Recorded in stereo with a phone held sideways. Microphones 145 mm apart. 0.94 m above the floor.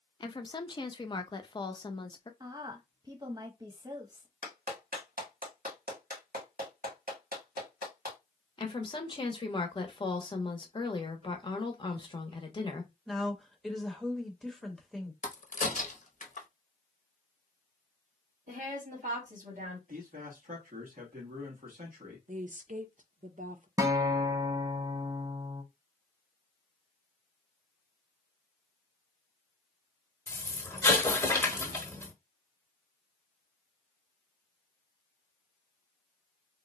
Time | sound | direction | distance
0.2 | a woman speaking | 30° left (ahead or behind) | 0.6 m
2.4 | a woman speaking | 25° right (ahead or behind) | 0.7 m
4.4 | a clap | 80° right | 1.4 m
8.6 | a woman speaking | 35° left (ahead or behind) | 0.8 m
13.1 | a woman speaking | centre (ahead or behind) | 1.0 m
15.2 | a crack | 55° left (ahead or behind) | 0.7 m
18.5 | a woman speaking | 60° right (ahead or behind) | 1.9 m
19.9 | a man speaking | 65° right (ahead or behind) | 1.4 m
22.3 | a woman speaking | 60° right (ahead or behind) | 0.6 m
23.8 | a guitar | 20° right (ahead or behind) | 0.5 m
30.3 | an explosion | 15° left (ahead or behind) | 1.1 m